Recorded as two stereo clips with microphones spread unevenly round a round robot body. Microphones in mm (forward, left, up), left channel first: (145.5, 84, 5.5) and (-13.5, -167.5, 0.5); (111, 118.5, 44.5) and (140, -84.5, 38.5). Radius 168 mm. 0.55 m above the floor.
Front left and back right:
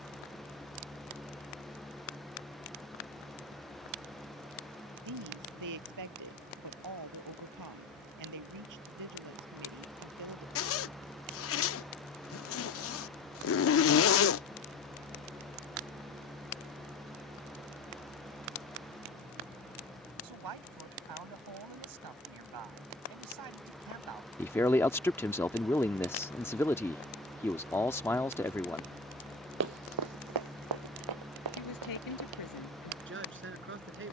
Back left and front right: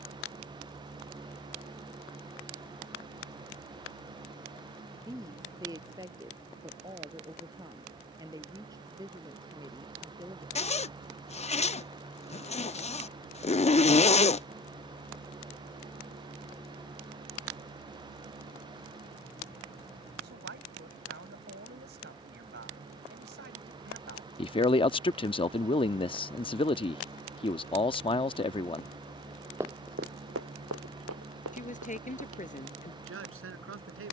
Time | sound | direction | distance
5.0 | a woman speaking | 160° right | ?
10.6 | a zipper | 50° left | ?
20.2 | a man speaking | 135° right | ?
24.4 | a man speaking | 135° left | ?
29.6 | running footsteps | 165° right | ?
31.5 | a woman speaking | 45° left | ?
33.1 | a man speaking | 75° right | ?